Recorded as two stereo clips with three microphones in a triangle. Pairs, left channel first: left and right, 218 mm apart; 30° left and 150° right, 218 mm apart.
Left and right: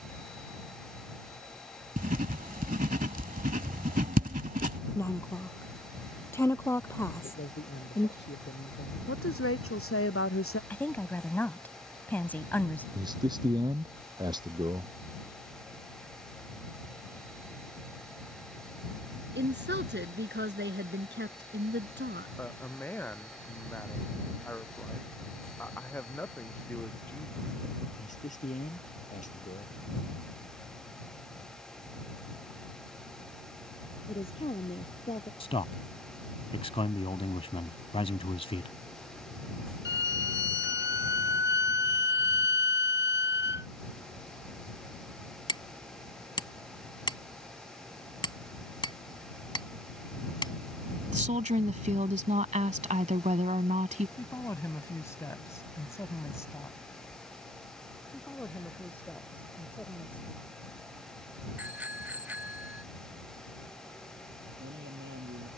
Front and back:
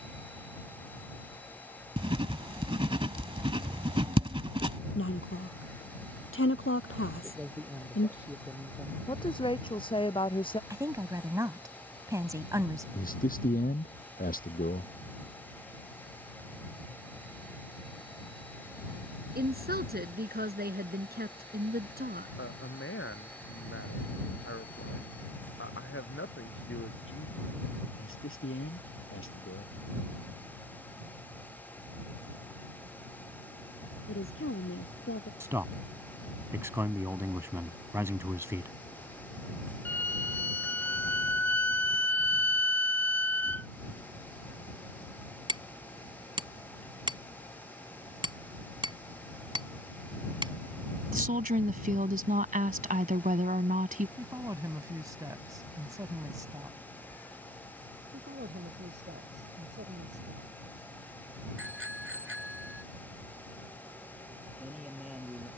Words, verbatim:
Nine o'clock. Ten o'clock past. And what does Rachel say about herself? I think I'd rather not. Pansy, unreserved. Is this the end? Asked the girl. Insulted because they had been kept in the dark. Uh, a man, madam, I replied. I, I have nothing to do with Jesus. Is this the end? Asked the girl. It is killing me. But... Stop! Exclaimed the old Englishman, rising to his feet. The soldier in the field is not asked either whether or not he... We followed him a few steps and suddenly stopped. We followed him a few steps and suddenly stopped. Many a man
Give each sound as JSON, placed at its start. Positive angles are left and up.
{"t": 2.0, "sound": "writing", "azimuth_deg": -100}
{"t": 5.0, "sound": "a woman speaking", "azimuth_deg": 10}
{"t": 7.2, "sound": "a man speaking", "azimuth_deg": 125}
{"t": 9.1, "sound": "a woman speaking", "azimuth_deg": 95}
{"t": 10.7, "sound": "a woman speaking", "azimuth_deg": 160}
{"t": 12.9, "sound": "a man speaking", "azimuth_deg": -20}
{"t": 19.4, "sound": "a woman speaking", "azimuth_deg": -115}
{"t": 22.4, "sound": "a man speaking", "azimuth_deg": 10}
{"t": 28.0, "sound": "a man speaking", "azimuth_deg": 35}
{"t": 34.1, "sound": "a woman speaking", "azimuth_deg": 30}
{"t": 35.4, "sound": "a man speaking", "azimuth_deg": 140}
{"t": 39.9, "sound": "a violin", "azimuth_deg": 110}
{"t": 45.5, "sound": "hammering", "azimuth_deg": 155}
{"t": 51.1, "sound": "a woman speaking", "azimuth_deg": -125}
{"t": 54.2, "sound": "a woman speaking", "azimuth_deg": 155}
{"t": 58.1, "sound": "a woman speaking", "azimuth_deg": 175}
{"t": 61.6, "sound": "a bicycle bell", "azimuth_deg": -170}
{"t": 64.6, "sound": "a man speaking", "azimuth_deg": -65}